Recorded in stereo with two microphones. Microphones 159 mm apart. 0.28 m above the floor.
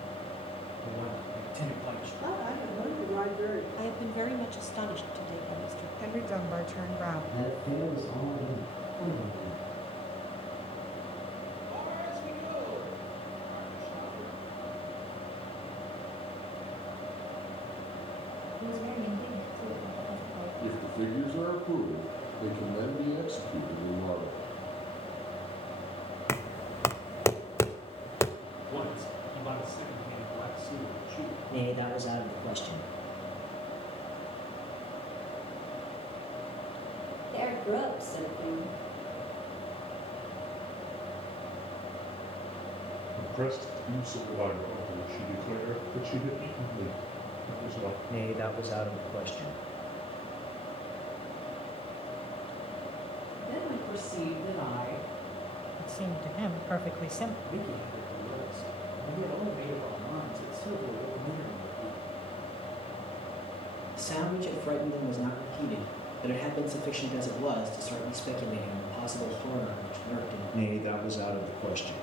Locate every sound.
0.8 s a man speaking: 55° left (ahead or behind), 8 m
2.2 s a woman speaking: 25° right (ahead or behind), 7 m
3.8 s a woman speaking: 45° left (ahead or behind), 1.6 m
6.0 s a woman speaking: centre (ahead or behind), 1.0 m
7.3 s a man speaking: 30° left (ahead or behind), 5 m
11.7 s a woman speaking: 50° right (ahead or behind), 5.5 m
18.6 s a woman speaking: 30° right (ahead or behind), 2 m
20.6 s a man speaking: 35° left (ahead or behind), 6 m
26.3 s knocking: 15° left (ahead or behind), 0.6 m
28.7 s a man speaking: 30° left (ahead or behind), 5 m
31.5 s a man speaking: 40° left (ahead or behind), 3.5 m
37.3 s a woman speaking: 35° left (ahead or behind), 6.5 m
43.2 s a man speaking: 5° right (ahead or behind), 5 m
48.1 s a man speaking: 10° left (ahead or behind), 1.6 m
53.4 s a woman speaking: 70° left (ahead or behind), 6.5 m
55.8 s a man speaking: 5° left (ahead or behind), 1.4 m
57.5 s a man speaking: 20° right (ahead or behind), 5 m
64.0 s a man speaking: 60° left (ahead or behind), 6 m
70.5 s a man speaking: 50° left (ahead or behind), 3.5 m